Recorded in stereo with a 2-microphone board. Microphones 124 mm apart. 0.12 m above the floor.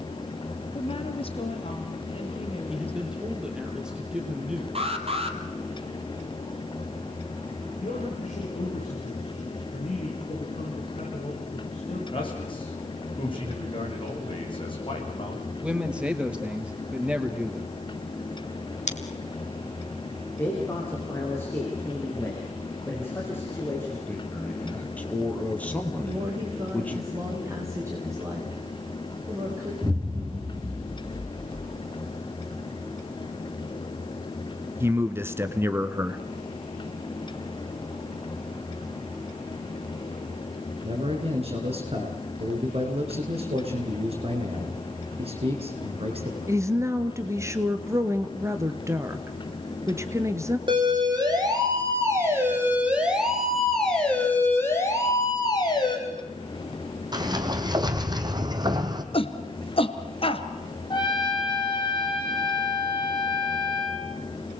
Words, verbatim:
The matter was going on, and he knew he had been told that Aramis could give him news. Your official overseas need to overcome the capital Custis, whom she had regarded always as quite a mountain. Women say those things, but never do them. Big thoughts of final escape came and went, but in such a situation, or uh, someone, the more he thought of this long passage of his life, the more could he moved a step nearer her. Never again shall this cup, polluted by the lips of misfortune, be used by man. He speaks and breaks the... It is now, to be sure, growing rather dark, which can exemplify...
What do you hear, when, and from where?
0.7 s a woman speaking: 45° left (ahead or behind), 3 m
2.7 s a man speaking: 5° right (ahead or behind), 4 m
4.8 s an alarm: 50° right (ahead or behind), 2.5 m
7.8 s a man speaking: 60° left (ahead or behind), 9 m
12.1 s a man speaking: 40° left (ahead or behind), 8 m
15.6 s a man speaking: 10° right (ahead or behind), 3 m
18.9 s scissors: 65° left (ahead or behind), 2 m
20.4 s a man speaking: 20° left (ahead or behind), 6.5 m
24.1 s a man speaking: 10° left (ahead or behind), 4 m
26.0 s a woman speaking: 20° right (ahead or behind), 8.5 m
29.8 s an explosion: 15° right (ahead or behind), 5 m
34.8 s a man speaking: 20° right (ahead or behind), 1.2 m
40.8 s a man speaking: 50° right (ahead or behind), 7.5 m
46.5 s a woman speaking: 20° right (ahead or behind), 1.6 m
50.7 s a siren: 35° right (ahead or behind), 5 m; by 56.0 s 35° left (ahead or behind), 4.5 m
57.1 s a sliding door: 30° right (ahead or behind), 1.7 m
59.1 s a shout: 45° left (ahead or behind), 1.7 m
60.9 s a trumpet: 35° left (ahead or behind), 4 m